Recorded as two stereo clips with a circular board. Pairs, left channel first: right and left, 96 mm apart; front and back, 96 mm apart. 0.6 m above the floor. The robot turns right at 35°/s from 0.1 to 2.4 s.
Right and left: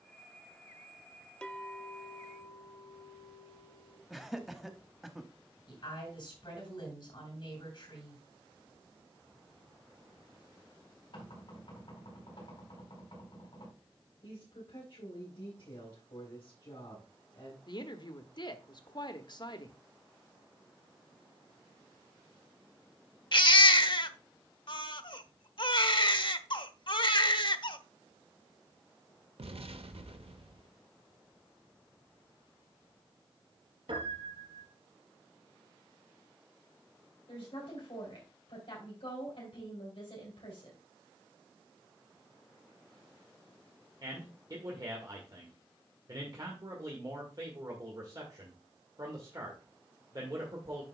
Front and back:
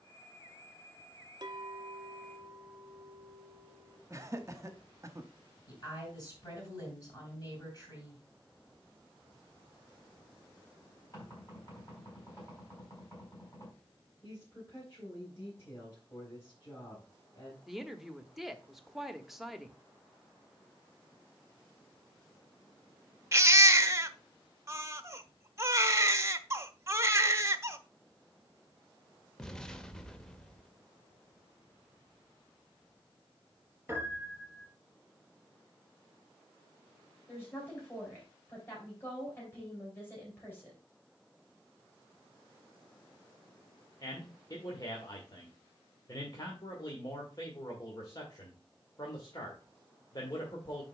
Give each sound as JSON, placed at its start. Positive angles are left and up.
{"t": 1.4, "sound": "a clink", "azimuth_deg": -160, "distance_m": 0.7}
{"t": 4.1, "sound": "laughter", "azimuth_deg": 180, "distance_m": 1.0}
{"t": 5.7, "sound": "a woman speaking", "azimuth_deg": -50, "distance_m": 6.0}
{"t": 11.1, "sound": "knocking", "azimuth_deg": -60, "distance_m": 4.5}
{"t": 14.2, "sound": "a woman speaking", "azimuth_deg": -60, "distance_m": 4.0}
{"t": 17.7, "sound": "a woman speaking", "azimuth_deg": -95, "distance_m": 0.9}
{"t": 23.3, "sound": "a baby crying", "azimuth_deg": -120, "distance_m": 0.6}
{"t": 29.4, "sound": "an explosion", "azimuth_deg": 80, "distance_m": 0.6}
{"t": 33.9, "sound": "a piano", "azimuth_deg": 110, "distance_m": 4.0}
{"t": 37.3, "sound": "a woman speaking", "azimuth_deg": -65, "distance_m": 4.5}
{"t": 44.0, "sound": "a man speaking", "azimuth_deg": 45, "distance_m": 1.8}